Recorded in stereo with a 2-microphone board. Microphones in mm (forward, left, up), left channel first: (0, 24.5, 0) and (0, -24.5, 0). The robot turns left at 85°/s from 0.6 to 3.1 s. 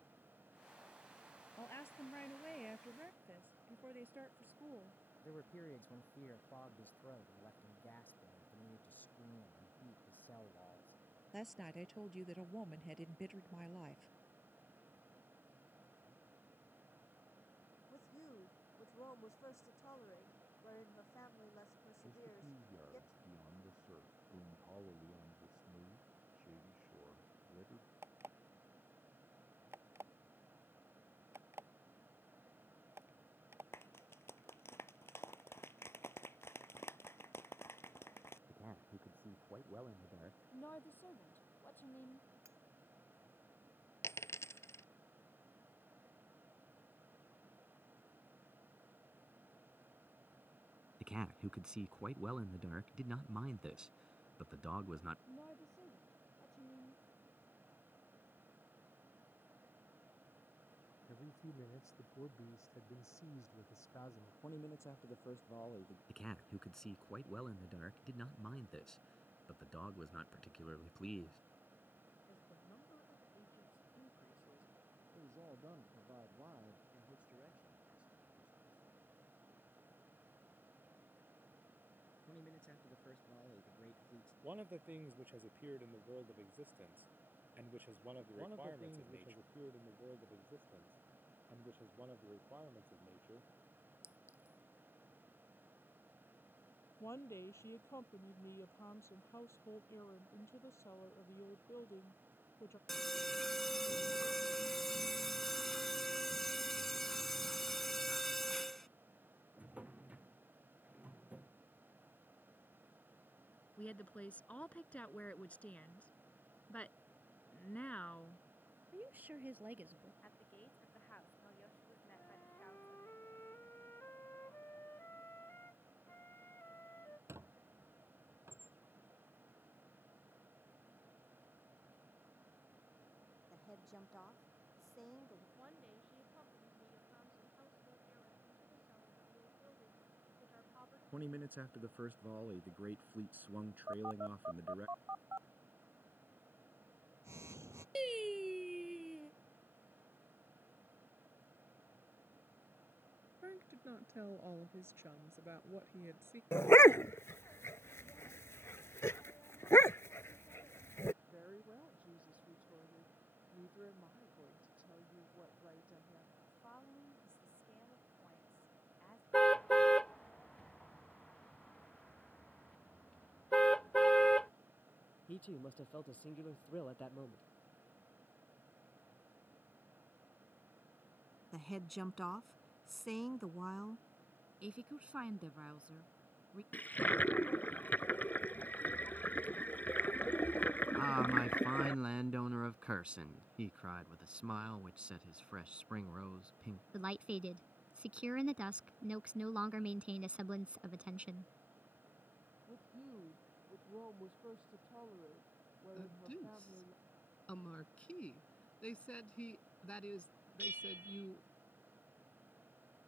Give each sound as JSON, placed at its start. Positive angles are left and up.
{"t": 1.6, "sound": "a woman speaking", "azimuth_deg": 85}
{"t": 5.2, "sound": "a man speaking", "side_deg": 35}
{"t": 11.3, "sound": "a woman speaking", "side_deg": 0}
{"t": 17.9, "sound": "a woman speaking", "side_deg": 75}
{"t": 22.0, "sound": "a man speaking", "side_deg": -15}
{"t": 28.0, "sound": "an alarm clock", "side_deg": -60}
{"t": 33.7, "sound": "a clap", "side_deg": 60}
{"t": 38.5, "sound": "a man speaking", "side_deg": -40}
{"t": 40.5, "sound": "a woman speaking", "side_deg": 40}
{"t": 42.5, "sound": "cutlery clinking", "side_deg": -65}
{"t": 44.0, "sound": "a dropped coin", "side_deg": 65}
{"t": 51.0, "sound": "a man speaking", "side_deg": -20}
{"t": 55.3, "sound": "a woman speaking", "side_deg": 10}
{"t": 61.1, "sound": "a man speaking", "side_deg": 75}
{"t": 64.4, "sound": "a man speaking", "side_deg": 65}
{"t": 66.1, "sound": "a man speaking", "side_deg": 10}
{"t": 72.3, "sound": "a man speaking", "side_deg": 80}
{"t": 75.1, "sound": "a man speaking", "side_deg": -75}
{"t": 76.9, "sound": "a man speaking", "side_deg": -25}
{"t": 82.3, "sound": "a man speaking", "side_deg": 20}
{"t": 84.4, "sound": "a man speaking", "side_deg": -40}
{"t": 88.4, "sound": "a man speaking", "side_deg": -40}
{"t": 94.0, "sound": "a clink", "side_deg": 65}
{"t": 97.0, "sound": "a woman speaking", "side_deg": 70}
{"t": 102.9, "sound": "an alarm", "side_deg": 5}
{"t": 109.6, "sound": "a drawer", "side_deg": -25}
{"t": 113.8, "sound": "a woman speaking", "side_deg": 30}
{"t": 118.9, "sound": "a woman speaking", "side_deg": -40}
{"t": 120.2, "sound": "a woman speaking", "side_deg": 35}
{"t": 122.1, "sound": "a flute", "side_deg": 50}
{"t": 127.3, "sound": "a squeak", "side_deg": -60}
{"t": 133.5, "sound": "a woman speaking", "side_deg": 5}
{"t": 135.6, "sound": "a woman speaking", "side_deg": -25}
{"t": 141.1, "sound": "a man speaking", "side_deg": -40}
{"t": 143.9, "sound": "a phone buzzing", "side_deg": -65}
{"t": 147.9, "sound": "singing", "side_deg": -10}
{"t": 153.4, "sound": "a woman speaking", "side_deg": -55}
{"t": 156.5, "sound": "a dog barking", "side_deg": 60}
{"t": 161.2, "sound": "a woman speaking", "side_deg": -30}
{"t": 166.4, "sound": "a woman speaking", "side_deg": 20}
{"t": 169.3, "sound": "a car horn", "side_deg": 20}
{"t": 175.3, "sound": "a man speaking", "side_deg": 30}
{"t": 181.5, "sound": "a woman speaking", "side_deg": 0}
{"t": 184.6, "sound": "a woman speaking", "side_deg": -25}
{"t": 186.7, "sound": "a toilet flushing", "side_deg": 35}
{"t": 190.9, "sound": "a man speaking", "side_deg": -25}
{"t": 196.9, "sound": "a woman speaking", "side_deg": -25}
{"t": 202.7, "sound": "a woman speaking", "side_deg": -25}
{"t": 205.9, "sound": "a woman speaking", "side_deg": 25}
{"t": 210.6, "sound": "a bell", "side_deg": -55}